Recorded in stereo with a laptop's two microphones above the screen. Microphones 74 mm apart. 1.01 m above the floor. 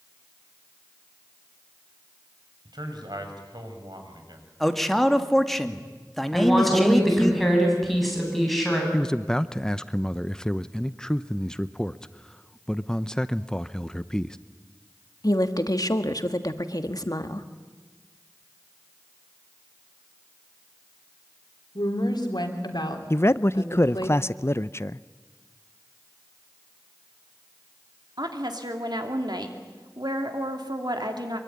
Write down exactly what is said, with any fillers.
He turned his eyes to Cohen Wong again. O child of fortune, thy name is J. the comparative piece of the assurance. He was about to ask her mother if there was any truth in these reports, but upon second thought held her peace. He lifted his shoulders with a deprecating smile. Rumors went about... He read what he could of classic literature. Aunt Hester went out one night, where or for what I do not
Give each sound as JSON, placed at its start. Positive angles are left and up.
{"t": 2.6, "sound": "a man speaking", "side_deg": -70, "distance_m": 5.0}
{"t": 4.6, "sound": "a man speaking", "side_deg": 0, "distance_m": 2.0}
{"t": 6.3, "sound": "a woman speaking", "side_deg": 0, "distance_m": 9.0}
{"t": 8.9, "sound": "a man speaking", "side_deg": 10, "distance_m": 0.7}
{"t": 15.2, "sound": "a woman speaking", "side_deg": 55, "distance_m": 1.3}
{"t": 21.8, "sound": "a woman speaking", "side_deg": 75, "distance_m": 3.5}
{"t": 23.1, "sound": "a man speaking", "side_deg": 35, "distance_m": 0.5}
{"t": 28.2, "sound": "a woman speaking", "side_deg": -75, "distance_m": 3.0}